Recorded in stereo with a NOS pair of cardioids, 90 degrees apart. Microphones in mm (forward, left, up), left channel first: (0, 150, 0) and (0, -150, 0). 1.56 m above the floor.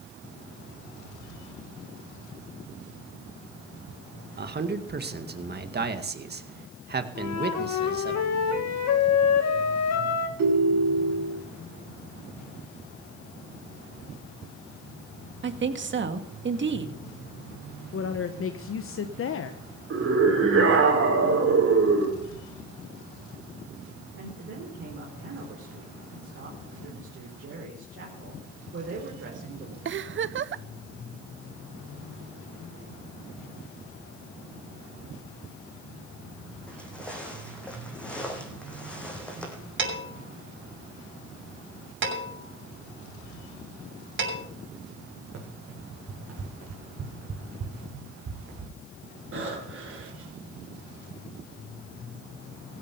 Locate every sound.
4.4 s a man speaking: 35° right, 2.0 m
7.2 s a flute: 60° left, 1.9 m
10.4 s a ringtone: 60° right, 5 m
15.4 s a woman speaking: 40° right, 2 m
17.9 s a woman speaking: 45° left, 1.1 m
19.9 s a scream: 45° right, 6 m
24.2 s a man speaking: 45° right, 4.5 m
29.9 s a giggle: 45° right, 0.7 m
36.7 s footsteps: 5° left, 5 m
39.8 s dishes clattering: 40° right, 7 m
45.3 s running footsteps: 50° right, 5.5 m
49.3 s breathing: 45° right, 7 m